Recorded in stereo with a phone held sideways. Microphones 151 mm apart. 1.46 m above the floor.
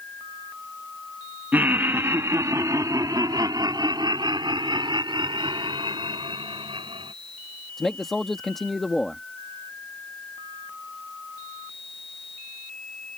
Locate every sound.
1.5 s laughter: 10° right (ahead or behind); by 7.1 s 35° right (ahead or behind)
7.8 s a man speaking: centre (ahead or behind)